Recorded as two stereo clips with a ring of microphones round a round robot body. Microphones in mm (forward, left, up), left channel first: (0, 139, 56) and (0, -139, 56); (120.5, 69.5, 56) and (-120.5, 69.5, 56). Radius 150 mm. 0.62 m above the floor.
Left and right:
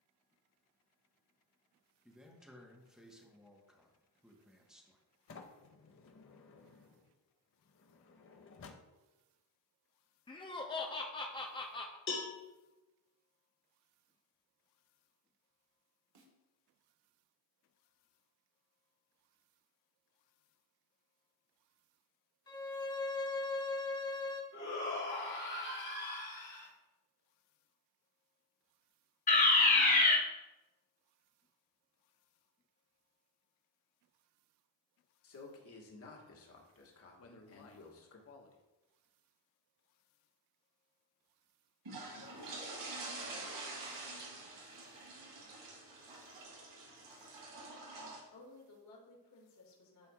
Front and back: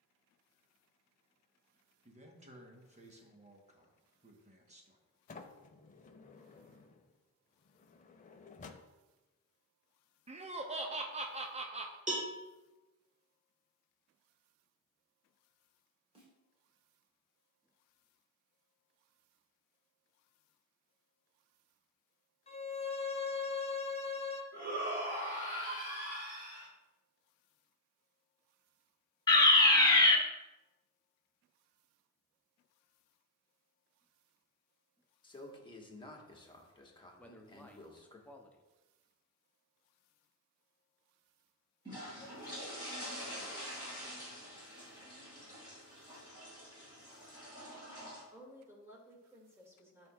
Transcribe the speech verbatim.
He then turned, facing Walcott, who advanced slightly. Silk is not as soft as cotton Whether and will script quality. Only the lovely princess was not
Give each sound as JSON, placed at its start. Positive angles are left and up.
{"t": 2.0, "sound": "a man speaking", "azimuth_deg": -175, "distance_m": 1.2}
{"t": 5.3, "sound": "a sliding door", "azimuth_deg": 50, "distance_m": 0.5}
{"t": 10.3, "sound": "laughter", "azimuth_deg": 145, "distance_m": 0.6}
{"t": 12.1, "sound": "a cowbell", "azimuth_deg": 125, "distance_m": 1.5}
{"t": 16.1, "sound": "a snare drum", "azimuth_deg": -110, "distance_m": 1.4}
{"t": 22.5, "sound": "a violin", "azimuth_deg": 30, "distance_m": 0.9}
{"t": 24.5, "sound": "a shout", "azimuth_deg": 140, "distance_m": 3.5}
{"t": 29.3, "sound": "a fire alarm", "azimuth_deg": 60, "distance_m": 2.0}
{"t": 35.2, "sound": "a man speaking", "azimuth_deg": 65, "distance_m": 1.5}
{"t": 37.2, "sound": "a man speaking", "azimuth_deg": 80, "distance_m": 0.9}
{"t": 41.9, "sound": "a toilet flushing", "azimuth_deg": -105, "distance_m": 2.5}
{"t": 48.3, "sound": "a woman speaking", "azimuth_deg": 100, "distance_m": 2.0}